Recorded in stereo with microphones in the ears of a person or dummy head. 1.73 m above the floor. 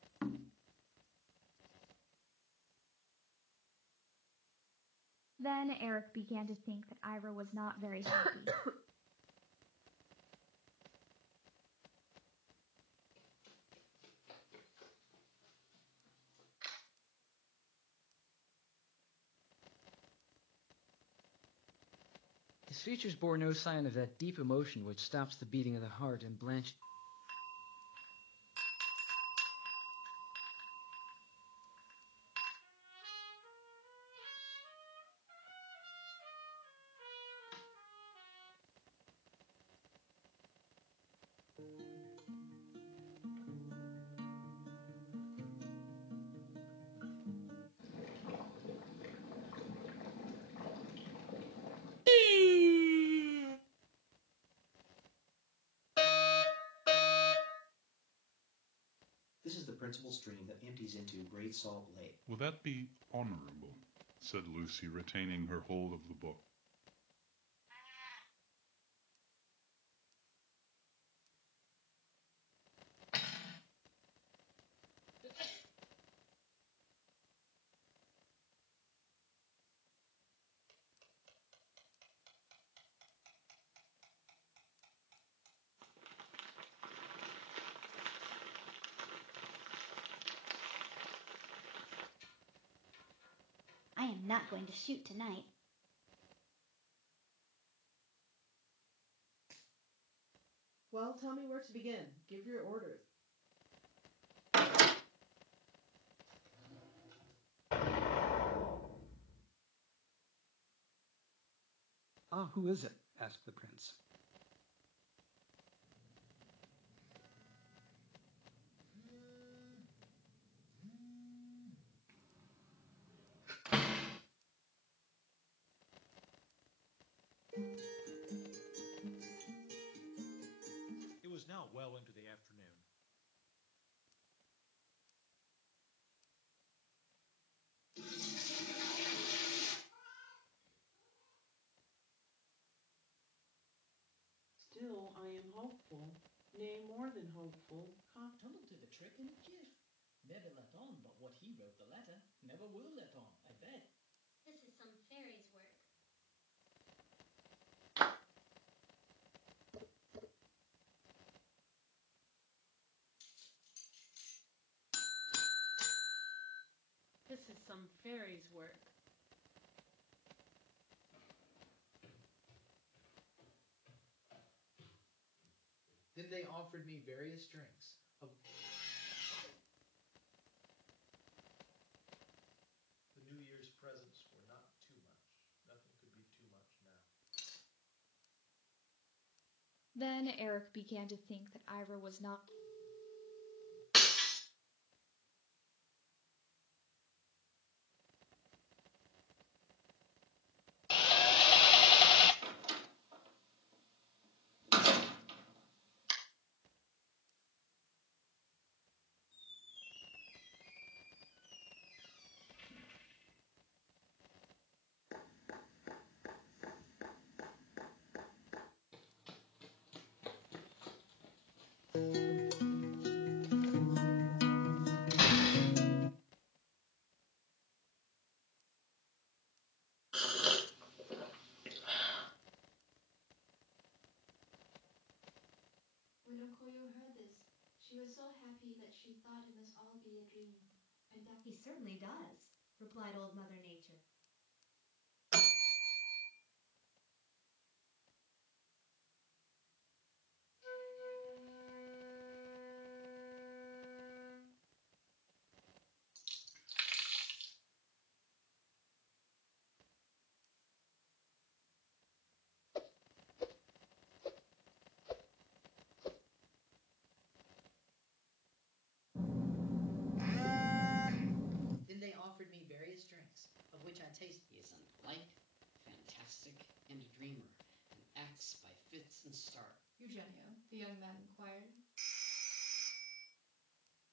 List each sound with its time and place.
0.2 s knocking: centre (ahead or behind), 0.8 m
5.4 s a woman speaking: 15° right (ahead or behind), 0.6 m
8.1 s a cough: 30° right (ahead or behind), 0.8 m
13.2 s running footsteps: 50° left (ahead or behind), 9 m; by 16.5 s 70° left (ahead or behind), 5.5 m
16.6 s a camera shutter: 20° right (ahead or behind), 0.9 m
22.7 s a man speaking: 60° left (ahead or behind), 0.6 m
26.8 s a doorbell: 75° right (ahead or behind), 3 m
32.6 s a trumpet: 40° right (ahead or behind), 5 m
37.5 s a snare drum: 60° left (ahead or behind), 2.5 m
41.6 s a guitar: 30° right (ahead or behind), 0.6 m
47.8 s boiling: 65° left (ahead or behind), 8.5 m
52.1 s singing: 70° right (ahead or behind), 0.6 m
56.0 s a fire alarm: 25° left (ahead or behind), 3 m
59.4 s a man speaking: 40° left (ahead or behind), 3 m
62.3 s a man speaking: 50° right (ahead or behind), 0.5 m
67.7 s a cat meowing: 10° right (ahead or behind), 1.9 m
73.1 s cutlery clinking: 50° left (ahead or behind), 1.2 m
75.2 s a sneeze: 50° left (ahead or behind), 4 m
80.7 s cutlery clinking: 70° right (ahead or behind), 3.5 m
85.8 s a rattle: 35° right (ahead or behind), 0.7 m
92.2 s scissors: 55° left (ahead or behind), 7.5 m
94.0 s a woman speaking: 35° right (ahead or behind), 1.0 m
99.5 s a dropped coin: 20° right (ahead or behind), 5 m
100.9 s a woman speaking: 45° right (ahead or behind), 1.5 m
104.5 s a door slam: 70° right (ahead or behind), 1.9 m
106.3 s a drawer: 25° right (ahead or behind), 4 m
107.7 s an explosion: 45° left (ahead or behind), 2 m
112.3 s a man speaking: 30° right (ahead or behind), 0.6 m
115.8 s a phone buzzing: 35° right (ahead or behind), 3 m
122.1 s breathing: 20° right (ahead or behind), 1.5 m
123.7 s a door slam: 5° right (ahead or behind), 0.7 m
127.5 s a guitar: 50° right (ahead or behind), 5 m
131.2 s a man speaking: 65° left (ahead or behind), 0.9 m
138.0 s a toilet flushing: 50° left (ahead or behind), 4 m
139.9 s a cat meowing: 70° left (ahead or behind), 6 m
144.6 s a woman speaking: 15° right (ahead or behind), 4.5 m
148.4 s a man speaking: 45° right (ahead or behind), 6 m
154.4 s a woman speaking: 40° left (ahead or behind), 7 m
158.0 s a clap: 25° right (ahead or behind), 0.6 m
159.7 s tapping: 75° right (ahead or behind), 6 m
163.2 s keys jangling: 75° left (ahead or behind), 9 m
164.9 s a buzzer: 65° left (ahead or behind), 1.9 m
167.3 s a woman speaking: 15° right (ahead or behind), 1.7 m
171.1 s footsteps: 45° left (ahead or behind), 6 m; by 176.1 s 60° left (ahead or behind), 8.5 m
176.2 s a man speaking: 5° left (ahead or behind), 4 m
178.4 s a zipper: 30° left (ahead or behind), 1.8 m
183.2 s a man speaking: 60° left (ahead or behind), 6.5 m
187.3 s a dropped coin: 50° left (ahead or behind), 2 m
189.9 s a woman speaking: 25° left (ahead or behind), 1.1 m
192.5 s a phone ringing: 55° left (ahead or behind), 9 m
193.9 s breaking glass: centre (ahead or behind), 5.5 m
200.9 s sawing: 25° left (ahead or behind), 0.9 m
202.4 s a door slam: 35° right (ahead or behind), 2.5 m
209.3 s a squeak: 5° left (ahead or behind), 1.3 m
215.1 s dripping: 60° left (ahead or behind), 4 m
218.9 s running footsteps: 10° right (ahead or behind), 2.5 m; by 222.8 s 45° left (ahead or behind), 2.5 m
221.9 s a guitar: 60° left (ahead or behind), 0.7 m
225.1 s a door slam: 65° left (ahead or behind), 9.5 m
230.1 s a gasp: 10° right (ahead or behind), 4 m
236.2 s a woman speaking: 85° left, 7.5 m
241.4 s a woman speaking: 60° left (ahead or behind), 9 m
245.3 s a bell: 50° right (ahead or behind), 1.5 m
250.6 s a flute: 70° left (ahead or behind), 6 m
256.1 s a splash: 15° right (ahead or behind), 1.3 m
262.8 s a whoosh: 20° left (ahead or behind), 0.6 m
269.1 s a phone buzzing: 20° right (ahead or behind), 1.6 m
271.9 s a man speaking: 65° right (ahead or behind), 3.5 m
274.5 s a man speaking: 40° right (ahead or behind), 3 m
280.0 s a woman speaking: 65° right (ahead or behind), 6 m
282.0 s a phone ringing: 45° right (ahead or behind), 1.8 m